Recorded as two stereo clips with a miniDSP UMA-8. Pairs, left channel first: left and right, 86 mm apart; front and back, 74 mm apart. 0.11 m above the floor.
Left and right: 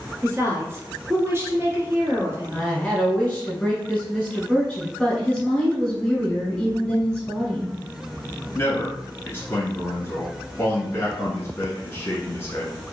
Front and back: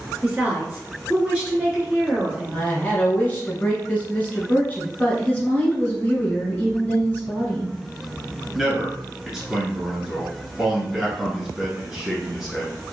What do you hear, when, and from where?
0.2 s a woman speaking: 120° right, 1.3 m
2.5 s a woman speaking: 30° left, 1.3 m
5.0 s a woman speaking: 30° left, 1.3 m
8.6 s a man speaking: 105° left, 1.2 m